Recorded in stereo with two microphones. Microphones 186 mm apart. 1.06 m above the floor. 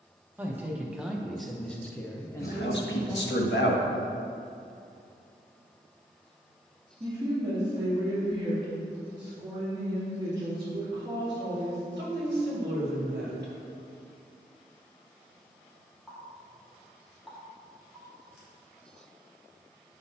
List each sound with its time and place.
0.4 s a man speaking: 10° right (ahead or behind), 1.0 m; by 3.4 s 20° left (ahead or behind), 1.0 m
2.4 s a man speaking: 80° left, 1.0 m
7.0 s a woman speaking: 25° right (ahead or behind), 2 m
12.0 s a woman speaking: 65° right (ahead or behind), 1.7 m
16.1 s a running tap: 5° right (ahead or behind), 2.0 m